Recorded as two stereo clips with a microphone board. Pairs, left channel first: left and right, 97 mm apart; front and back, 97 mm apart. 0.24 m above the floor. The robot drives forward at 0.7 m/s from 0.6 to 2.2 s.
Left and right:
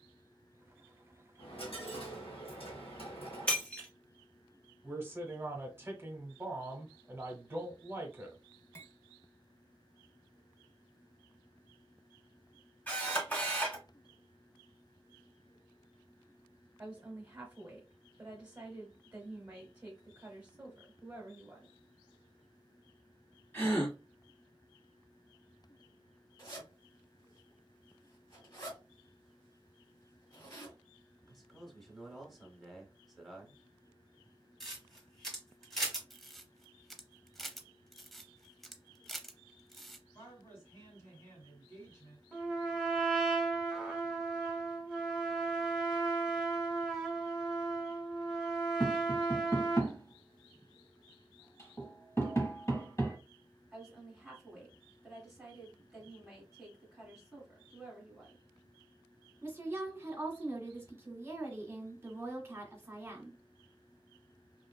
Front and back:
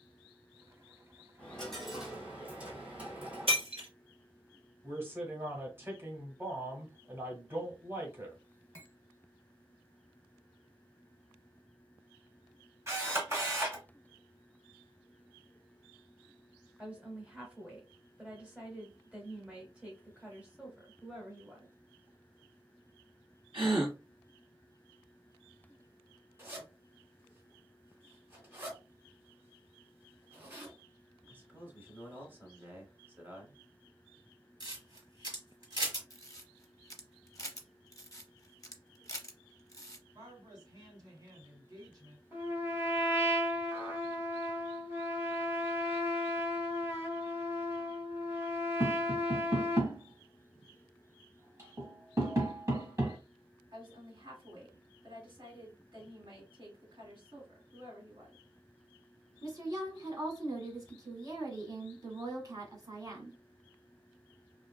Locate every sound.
1.4 s a dropped coin: 75° left, 1.1 m; by 3.7 s 105° left, 1.1 m
3.5 s breaking glass: 165° left, 1.3 m
4.8 s a man speaking: 135° right, 1.1 m
8.8 s cutlery clinking: 45° left, 0.7 m
12.9 s a camera shutter: 150° left, 1.2 m
16.8 s a woman speaking: 135° right, 1.1 m
23.5 s a gasp: 155° left, 1.5 m
26.4 s a zipper: 125° left, 1.7 m
31.3 s a man speaking: 175° left, 1.0 m
34.6 s a camera shutter: 175° left, 1.5 m
36.1 s a camera shutter: 5° left, 0.5 m
40.1 s a woman speaking: 150° left, 2.5 m
42.3 s a trumpet: 165° right, 1.1 m
48.8 s tapping: 135° left, 1.5 m
53.7 s a woman speaking: 175° right, 1.8 m
59.4 s a woman speaking: 150° right, 1.4 m